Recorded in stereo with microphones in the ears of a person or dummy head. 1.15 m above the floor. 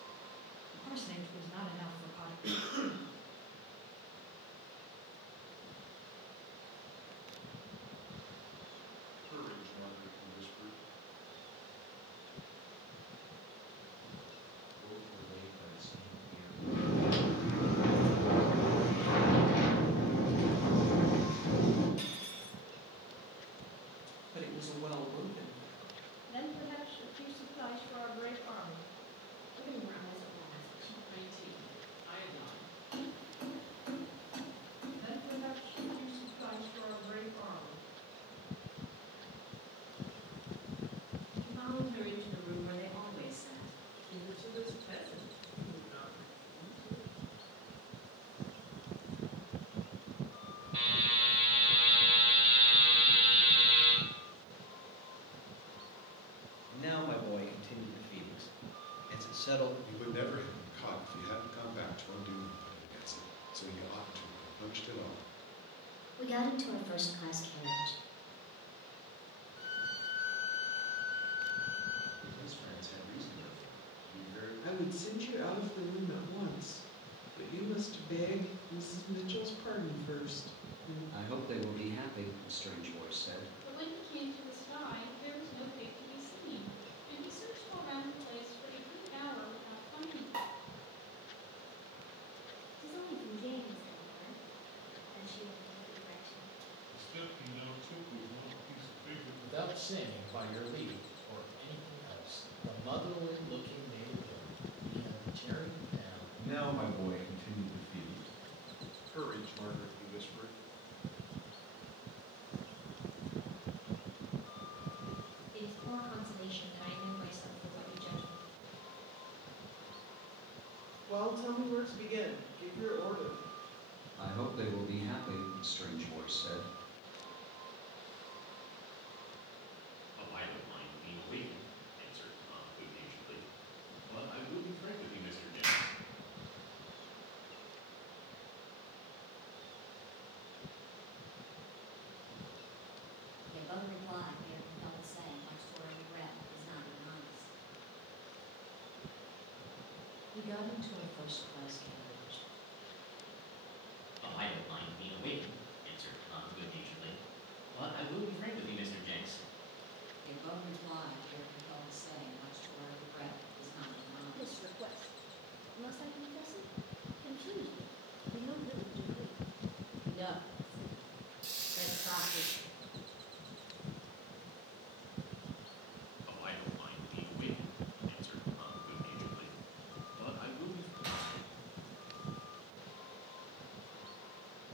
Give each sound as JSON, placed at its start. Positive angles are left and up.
{"t": 0.7, "sound": "a man speaking", "side_deg": 0, "distance_m": 1.3}
{"t": 2.4, "sound": "a cough", "side_deg": -60, "distance_m": 1.1}
{"t": 9.3, "sound": "a man speaking", "side_deg": -70, "distance_m": 1.1}
{"t": 14.8, "sound": "a man speaking", "side_deg": -20, "distance_m": 0.7}
{"t": 16.6, "sound": "snoring", "side_deg": 50, "distance_m": 0.9}
{"t": 22.0, "sound": "cutlery clinking", "side_deg": 45, "distance_m": 0.8}
{"t": 24.3, "sound": "a woman speaking", "side_deg": -35, "distance_m": 0.8}
{"t": 26.3, "sound": "a woman speaking", "side_deg": 30, "distance_m": 0.7}
{"t": 29.6, "sound": "a woman speaking", "side_deg": -50, "distance_m": 1.0}
{"t": 31.1, "sound": "a woman speaking", "side_deg": 40, "distance_m": 0.9}
{"t": 32.9, "sound": "keys jangling", "side_deg": -45, "distance_m": 0.7}
{"t": 35.0, "sound": "a woman speaking", "side_deg": -60, "distance_m": 1.2}
{"t": 41.4, "sound": "a woman speaking", "side_deg": -45, "distance_m": 1.0}
{"t": 44.1, "sound": "a woman speaking", "side_deg": 10, "distance_m": 1.5}
{"t": 50.7, "sound": "a buzzer", "side_deg": -40, "distance_m": 2.0}
{"t": 56.7, "sound": "a man speaking", "side_deg": 50, "distance_m": 0.7}
{"t": 59.8, "sound": "a man speaking", "side_deg": 55, "distance_m": 0.8}
{"t": 66.2, "sound": "a woman speaking", "side_deg": 60, "distance_m": 0.9}
{"t": 67.6, "sound": "a violin", "side_deg": 10, "distance_m": 1.3}
{"t": 69.6, "sound": "a violin", "side_deg": 30, "distance_m": 1.9}
{"t": 72.2, "sound": "a man speaking", "side_deg": -65, "distance_m": 1.6}
{"t": 74.6, "sound": "a woman speaking", "side_deg": 60, "distance_m": 1.0}
{"t": 81.1, "sound": "a man speaking", "side_deg": -35, "distance_m": 0.6}
{"t": 83.6, "sound": "a woman speaking", "side_deg": 55, "distance_m": 1.1}
{"t": 90.3, "sound": "a pop", "side_deg": -45, "distance_m": 0.8}
{"t": 92.8, "sound": "a woman speaking", "side_deg": 30, "distance_m": 0.8}
{"t": 96.9, "sound": "a man speaking", "side_deg": -70, "distance_m": 1.9}
{"t": 99.4, "sound": "a man speaking", "side_deg": -25, "distance_m": 0.9}
{"t": 106.3, "sound": "a man speaking", "side_deg": 10, "distance_m": 1.6}
{"t": 109.1, "sound": "a man speaking", "side_deg": 10, "distance_m": 1.1}
{"t": 115.5, "sound": "a woman speaking", "side_deg": 15, "distance_m": 1.0}
{"t": 121.1, "sound": "a woman speaking", "side_deg": -55, "distance_m": 1.6}
{"t": 124.2, "sound": "a man speaking", "side_deg": -25, "distance_m": 0.8}
{"t": 130.2, "sound": "a man speaking", "side_deg": 60, "distance_m": 0.9}
{"t": 135.6, "sound": "a clap", "side_deg": -70, "distance_m": 1.1}
{"t": 143.5, "sound": "a woman speaking", "side_deg": -35, "distance_m": 1.1}
{"t": 150.3, "sound": "a woman speaking", "side_deg": 5, "distance_m": 1.1}
{"t": 154.2, "sound": "a man speaking", "side_deg": 50, "distance_m": 1.3}
{"t": 160.2, "sound": "a woman speaking", "side_deg": -70, "distance_m": 1.7}
{"t": 164.3, "sound": "a woman speaking", "side_deg": -25, "distance_m": 0.5}
{"t": 170.0, "sound": "a woman speaking", "side_deg": -25, "distance_m": 0.5}
{"t": 171.4, "sound": "a squeak", "side_deg": -75, "distance_m": 0.9}
{"t": 176.3, "sound": "a man speaking", "side_deg": 80, "distance_m": 0.6}
{"t": 181.0, "sound": "a gunshot", "side_deg": -65, "distance_m": 1.0}